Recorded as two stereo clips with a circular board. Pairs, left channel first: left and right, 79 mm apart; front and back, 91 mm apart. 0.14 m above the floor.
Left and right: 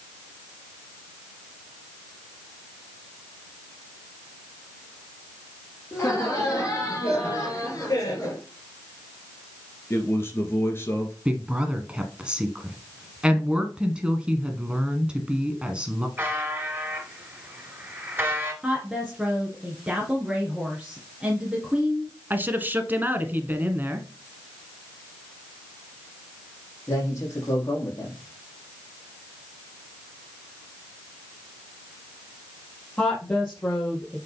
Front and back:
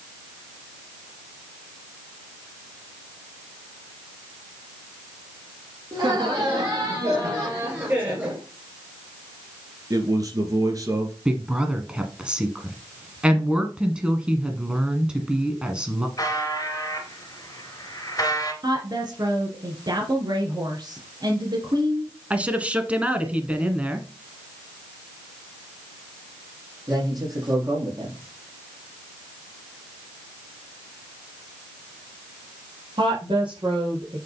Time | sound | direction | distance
5.9 | laughter | 140° left | 3.5 m
9.9 | a man speaking | 140° left | 2 m
11.2 | a woman speaking | 125° right | 1.2 m
16.2 | a buzzer | 35° right | 2.5 m
18.6 | a woman speaking | 170° right | 2 m
22.3 | a man speaking | 120° right | 1.2 m
26.9 | a man speaking | 140° left | 4.5 m
33.0 | a woman speaking | 160° left | 4 m